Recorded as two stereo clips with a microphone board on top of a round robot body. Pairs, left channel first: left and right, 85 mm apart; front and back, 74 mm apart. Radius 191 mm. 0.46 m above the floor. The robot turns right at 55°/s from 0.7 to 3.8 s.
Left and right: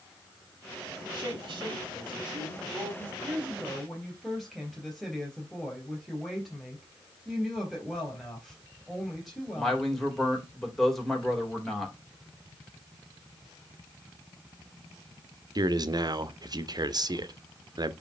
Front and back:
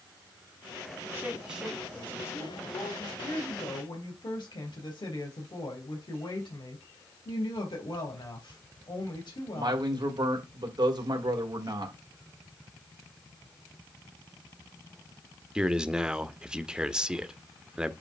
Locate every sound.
1.1 s a man speaking: 120° right, 4.5 m; by 3.1 s 10° right, 4.5 m
3.2 s a woman speaking: 30° right, 4 m; by 9.8 s straight ahead, 4 m
9.5 s a man speaking: 175° left, 2.5 m
15.6 s a man speaking: 105° right, 1.1 m